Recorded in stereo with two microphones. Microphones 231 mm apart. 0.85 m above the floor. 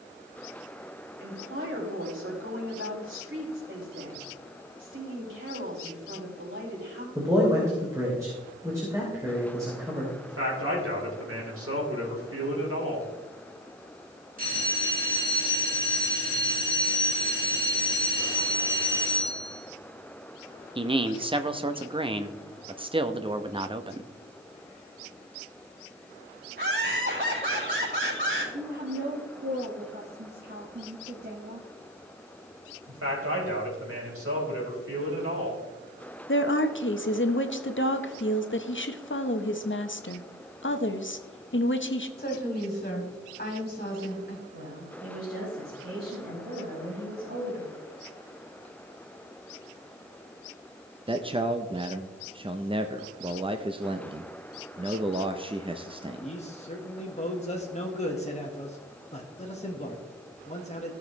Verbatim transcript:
And fire boys are going about the streets, they say, singing carols in front of the lighted houses. The boy went to the bridge, which at that period was uncovered. In fact, I doubt if the man himself would ever feel it at all. He named several sorts of grain, but still the door would not open. You have no quarrel with us, Miss Halpin, Mister Dale. In fact, I doubt if the man himself would ever feel it at all. There are cases in which the dog feels that he should follow his master. Others in which he should... Certainly, sir. I am Sergeant Pickwill. He was just as patient and thorough when he was older. That child, madam, shall never, while life is lent me, know the loss she has sustained. He certainly bodes us no good, said Athos. But let us embark. Once out at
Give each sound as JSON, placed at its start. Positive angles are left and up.
{"t": 1.2, "sound": "a woman speaking", "side_deg": -55, "distance_m": 4.5}
{"t": 7.2, "sound": "a man speaking", "side_deg": -15, "distance_m": 2.5}
{"t": 10.2, "sound": "a man speaking", "side_deg": -75, "distance_m": 3.0}
{"t": 14.4, "sound": "a bell", "side_deg": -35, "distance_m": 3.5}
{"t": 20.8, "sound": "a man speaking", "side_deg": -25, "distance_m": 0.7}
{"t": 26.6, "sound": "laughter", "side_deg": -45, "distance_m": 4.0}
{"t": 28.5, "sound": "a woman speaking", "side_deg": -45, "distance_m": 1.4}
{"t": 32.9, "sound": "a man speaking", "side_deg": -70, "distance_m": 4.0}
{"t": 36.3, "sound": "a woman speaking", "side_deg": 55, "distance_m": 0.8}
{"t": 42.2, "sound": "a woman speaking", "side_deg": 35, "distance_m": 2.5}
{"t": 44.5, "sound": "a woman speaking", "side_deg": -45, "distance_m": 4.5}
{"t": 51.1, "sound": "a man speaking", "side_deg": -25, "distance_m": 0.5}
{"t": 56.2, "sound": "a man speaking", "side_deg": 30, "distance_m": 1.4}